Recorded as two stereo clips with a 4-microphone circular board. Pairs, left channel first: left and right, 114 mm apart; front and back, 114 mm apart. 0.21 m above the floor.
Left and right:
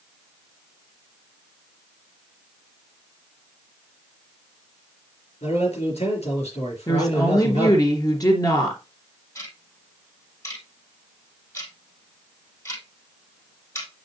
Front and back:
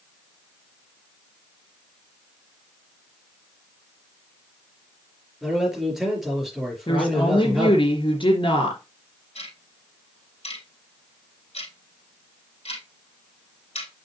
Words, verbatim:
Better let the lieutenant tell the story. There was only Beauty who did not.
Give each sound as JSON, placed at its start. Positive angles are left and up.
{"t": 5.4, "sound": "a man speaking", "azimuth_deg": 95, "distance_m": 4.5}
{"t": 6.9, "sound": "a woman speaking", "azimuth_deg": 35, "distance_m": 3.0}
{"t": 9.3, "sound": "ticking", "azimuth_deg": 30, "distance_m": 3.0}